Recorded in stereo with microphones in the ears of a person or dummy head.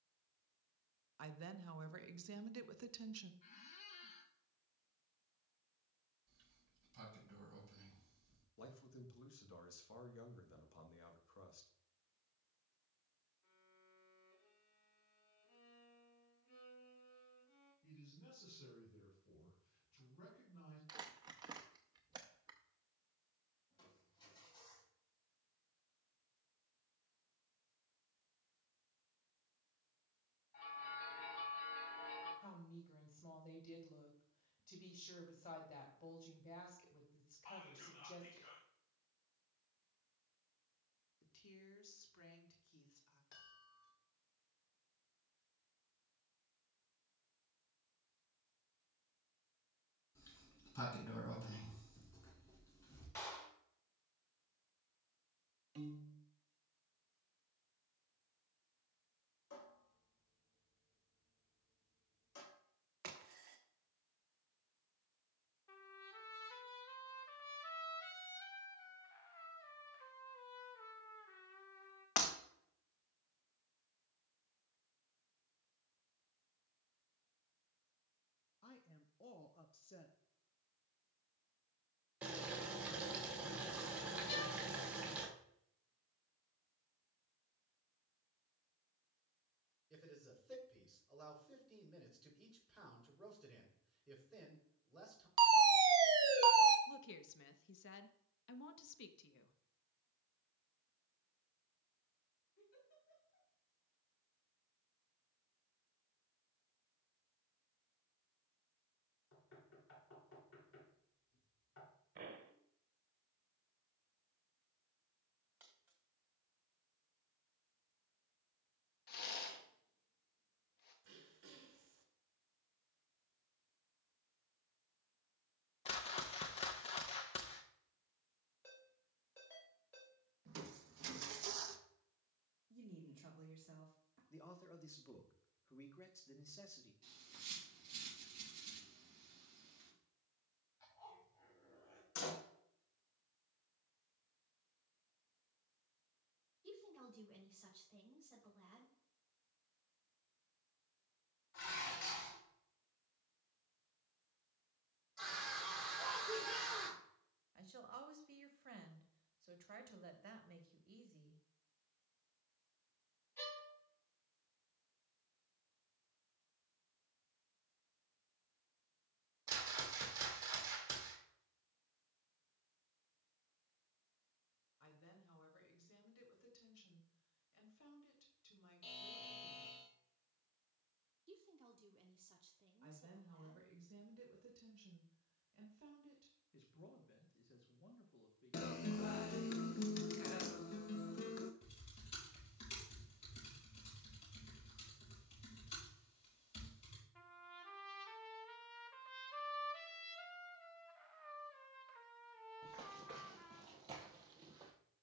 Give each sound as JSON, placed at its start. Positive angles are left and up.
{"t": 1.2, "sound": "a woman speaking", "side_deg": -80, "distance_m": 0.8}
{"t": 3.4, "sound": "a squeak", "side_deg": 40, "distance_m": 0.9}
{"t": 6.3, "sound": "a sliding door", "side_deg": -65, "distance_m": 4.5}
{"t": 8.6, "sound": "a man speaking", "side_deg": 75, "distance_m": 1.1}
{"t": 13.4, "sound": "a violin", "side_deg": 85, "distance_m": 4.0}
{"t": 17.8, "sound": "a man speaking", "side_deg": 55, "distance_m": 4.5}
{"t": 20.9, "sound": "crumpling", "side_deg": -25, "distance_m": 0.6}
{"t": 23.7, "sound": "crushing", "side_deg": 30, "distance_m": 3.5}
{"t": 30.5, "sound": "a bell", "side_deg": 50, "distance_m": 4.0}
{"t": 32.4, "sound": "a woman speaking", "side_deg": 40, "distance_m": 2.5}
{"t": 37.5, "sound": "whispering", "side_deg": 35, "distance_m": 0.5}
{"t": 41.2, "sound": "a woman speaking", "side_deg": 75, "distance_m": 1.4}
{"t": 43.3, "sound": "a chime", "side_deg": 65, "distance_m": 1.5}
{"t": 50.1, "sound": "a sliding door", "side_deg": 20, "distance_m": 2.0}
{"t": 53.1, "sound": "a clap", "side_deg": 15, "distance_m": 1.3}
{"t": 55.8, "sound": "a piano", "side_deg": -30, "distance_m": 0.7}
{"t": 59.5, "sound": "a cupboard door", "side_deg": 70, "distance_m": 3.5}
{"t": 63.0, "sound": "a crack", "side_deg": -50, "distance_m": 0.9}
{"t": 65.7, "sound": "a trumpet", "side_deg": 25, "distance_m": 0.9}
{"t": 72.2, "sound": "breaking glass", "side_deg": 40, "distance_m": 1.3}
{"t": 78.6, "sound": "a woman speaking", "side_deg": 25, "distance_m": 0.6}
{"t": 82.2, "sound": "boiling", "side_deg": -5, "distance_m": 1.9}
{"t": 84.3, "sound": "a violin", "side_deg": 60, "distance_m": 2.5}
{"t": 89.9, "sound": "a man speaking", "side_deg": 0, "distance_m": 4.5}
{"t": 95.4, "sound": "a fire alarm", "side_deg": -25, "distance_m": 1.1}
{"t": 96.9, "sound": "a woman speaking", "side_deg": 70, "distance_m": 0.8}
{"t": 102.6, "sound": "a giggle", "side_deg": 60, "distance_m": 3.5}
{"t": 109.3, "sound": "knocking", "side_deg": 80, "distance_m": 2.5}
{"t": 112.2, "sound": "a pop", "side_deg": -50, "distance_m": 1.3}
{"t": 115.6, "sound": "a dropped coin", "side_deg": -5, "distance_m": 1.3}
{"t": 119.1, "sound": "a rattle", "side_deg": 55, "distance_m": 1.1}
{"t": 121.0, "sound": "throat clearing", "side_deg": -75, "distance_m": 1.3}
{"t": 125.8, "sound": "a whoosh", "side_deg": 30, "distance_m": 0.6}
{"t": 128.6, "sound": "a ringtone", "side_deg": 15, "distance_m": 3.5}
{"t": 130.4, "sound": "crushing", "side_deg": -65, "distance_m": 1.2}
{"t": 132.7, "sound": "a woman speaking", "side_deg": -65, "distance_m": 1.4}
{"t": 134.3, "sound": "a man speaking", "side_deg": 15, "distance_m": 1.0}
{"t": 137.0, "sound": "a bird", "side_deg": -30, "distance_m": 3.5}
{"t": 140.8, "sound": "a zipper", "side_deg": 20, "distance_m": 2.5}
{"t": 142.2, "sound": "a door slam", "side_deg": 75, "distance_m": 1.2}
{"t": 146.6, "sound": "a woman speaking", "side_deg": 0, "distance_m": 3.5}
{"t": 151.5, "sound": "dishes clattering", "side_deg": 65, "distance_m": 2.5}
{"t": 155.2, "sound": "a scream", "side_deg": 5, "distance_m": 2.5}
{"t": 157.6, "sound": "a woman speaking", "side_deg": -50, "distance_m": 1.2}
{"t": 163.4, "sound": "a violin", "side_deg": 15, "distance_m": 2.5}
{"t": 169.5, "sound": "a whoosh", "side_deg": -15, "distance_m": 2.0}
{"t": 174.8, "sound": "a woman speaking", "side_deg": 80, "distance_m": 2.5}
{"t": 178.8, "sound": "a buzzer", "side_deg": 35, "distance_m": 1.1}
{"t": 181.3, "sound": "a woman speaking", "side_deg": -25, "distance_m": 0.7}
{"t": 182.8, "sound": "a woman speaking", "side_deg": -75, "distance_m": 1.3}
{"t": 186.5, "sound": "a man speaking", "side_deg": 55, "distance_m": 1.0}
{"t": 188.5, "sound": "a guitar", "side_deg": 45, "distance_m": 0.6}
{"t": 191.6, "sound": "typing on a keyboard", "side_deg": 40, "distance_m": 3.5}
{"t": 197.2, "sound": "a trumpet", "side_deg": 0, "distance_m": 0.9}
{"t": 202.6, "sound": "running footsteps", "side_deg": -10, "distance_m": 1.2}